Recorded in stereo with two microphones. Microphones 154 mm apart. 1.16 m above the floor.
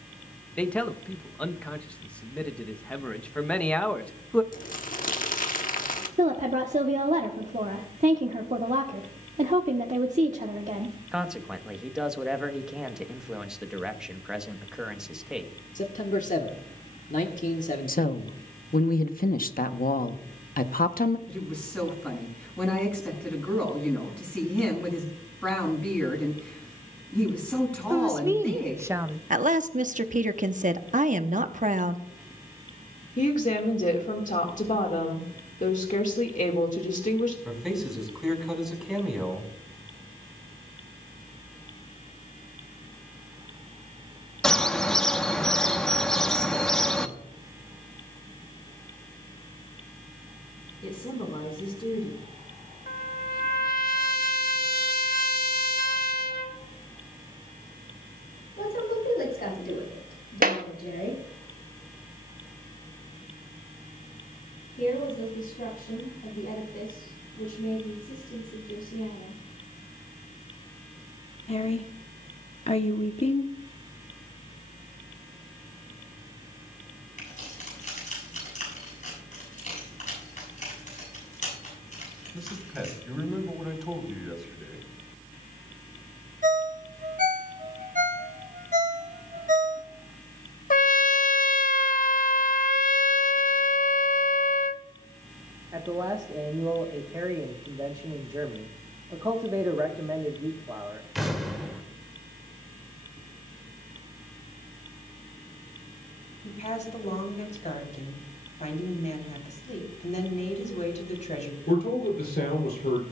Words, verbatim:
They tell of people unconsciously submitted to this hemorrhage for many hours. Who... Philip had brought Sylvia a letter from Flora, thanking her for the locket, and hoping that they would see each other again. Consequently, he does whatever he can to influence the direction present occurrences take. September seventh, nineteen seventy. So, when we had finished that wall, I popped on... It was so funny. When I expected a girl, you know, to see him with his brown beard, and he was so tall and big. At last, Mister Peterkin said, I am not proud. He examined it from top to bottom, though scarcely able to distinguish... Her face is as clear-cut as a cameo. It symbolizes duty. What's Uncle Felix got to do with it? demanded Jerry. Here was the destruction of the edifice which made the existence of Josiana. Mary, are you weeping? Missus Pett, you remember what I told you yesterday? At the last annual Apiarian convention in Germany, a cultivator recommended wheat flour. He passed along next garden, finding the man half asleep, and then made his way to the treasure. We're told that the sound was heard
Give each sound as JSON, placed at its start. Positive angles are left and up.
{"t": 0.6, "sound": "a man speaking", "side_deg": 10, "distance_m": 0.8}
{"t": 4.5, "sound": "crumpling", "side_deg": 60, "distance_m": 1.2}
{"t": 6.2, "sound": "a woman speaking", "side_deg": -50, "distance_m": 1.0}
{"t": 11.1, "sound": "a man speaking", "side_deg": -5, "distance_m": 1.1}
{"t": 15.8, "sound": "a man speaking", "side_deg": 55, "distance_m": 1.1}
{"t": 17.9, "sound": "a woman speaking", "side_deg": 65, "distance_m": 0.8}
{"t": 21.3, "sound": "a woman speaking", "side_deg": 10, "distance_m": 7.0}
{"t": 27.9, "sound": "a woman speaking", "side_deg": -15, "distance_m": 0.7}
{"t": 29.3, "sound": "a woman speaking", "side_deg": -55, "distance_m": 0.8}
{"t": 33.2, "sound": "a woman speaking", "side_deg": 55, "distance_m": 1.9}
{"t": 37.5, "sound": "a man speaking", "side_deg": 0, "distance_m": 5.0}
{"t": 44.4, "sound": "a bird", "side_deg": 5, "distance_m": 0.9}
{"t": 50.8, "sound": "a woman speaking", "side_deg": 35, "distance_m": 4.5}
{"t": 52.9, "sound": "a trumpet", "side_deg": 70, "distance_m": 1.2}
{"t": 58.6, "sound": "a woman speaking", "side_deg": 75, "distance_m": 7.5}
{"t": 60.4, "sound": "a clap", "side_deg": -65, "distance_m": 1.3}
{"t": 64.8, "sound": "a woman speaking", "side_deg": 60, "distance_m": 7.5}
{"t": 71.5, "sound": "a woman speaking", "side_deg": 45, "distance_m": 0.8}
{"t": 77.2, "sound": "keys jangling", "side_deg": 55, "distance_m": 7.5}
{"t": 82.3, "sound": "a man speaking", "side_deg": 0, "distance_m": 3.5}
{"t": 86.4, "sound": "a ringtone", "side_deg": -55, "distance_m": 1.3}
{"t": 90.7, "sound": "a trumpet", "side_deg": 60, "distance_m": 0.5}
{"t": 95.7, "sound": "a man speaking", "side_deg": -20, "distance_m": 1.2}
{"t": 101.2, "sound": "an explosion", "side_deg": 0, "distance_m": 2.5}
{"t": 106.4, "sound": "a woman speaking", "side_deg": 50, "distance_m": 3.5}
{"t": 111.7, "sound": "a man speaking", "side_deg": 85, "distance_m": 3.0}